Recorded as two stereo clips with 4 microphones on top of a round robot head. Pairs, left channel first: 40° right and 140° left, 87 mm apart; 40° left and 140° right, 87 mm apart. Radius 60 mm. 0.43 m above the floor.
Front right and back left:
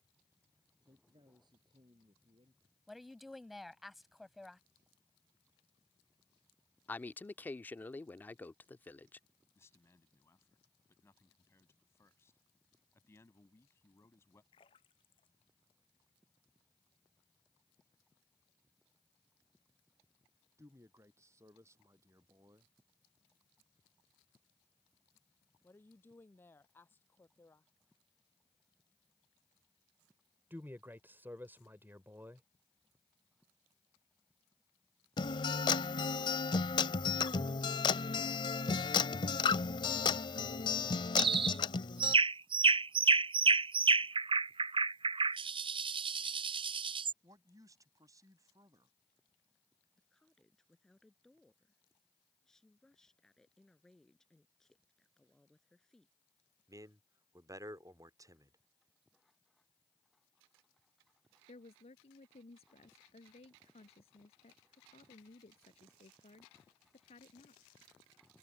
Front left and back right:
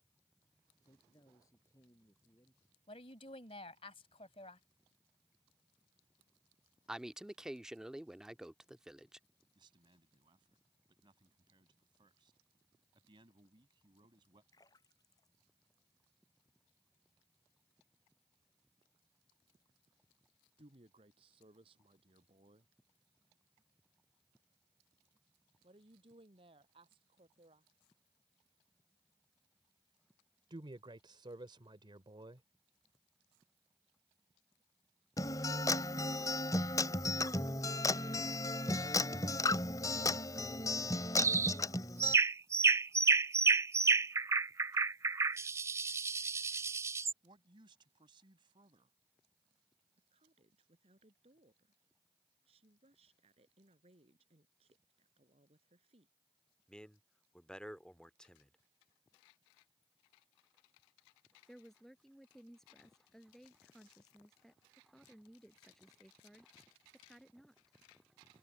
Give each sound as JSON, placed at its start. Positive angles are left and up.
{"t": 0.8, "sound": "a man speaking", "azimuth_deg": 90}
{"t": 2.9, "sound": "a woman speaking", "azimuth_deg": 50}
{"t": 6.9, "sound": "a man speaking", "azimuth_deg": -65}
{"t": 9.6, "sound": "a man speaking", "azimuth_deg": -105}
{"t": 14.5, "sound": "a splash", "azimuth_deg": -10}
{"t": 20.6, "sound": "a man speaking", "azimuth_deg": -165}
{"t": 25.6, "sound": "a woman speaking", "azimuth_deg": -110}
{"t": 30.5, "sound": "a man speaking", "azimuth_deg": -160}
{"t": 35.2, "sound": "a guitar", "azimuth_deg": -10}
{"t": 41.2, "sound": "a bird", "azimuth_deg": 160}
{"t": 47.2, "sound": "a woman speaking", "azimuth_deg": -170}
{"t": 50.0, "sound": "a woman speaking", "azimuth_deg": -125}
{"t": 56.7, "sound": "a man speaking", "azimuth_deg": 115}
{"t": 61.5, "sound": "a woman speaking", "azimuth_deg": -45}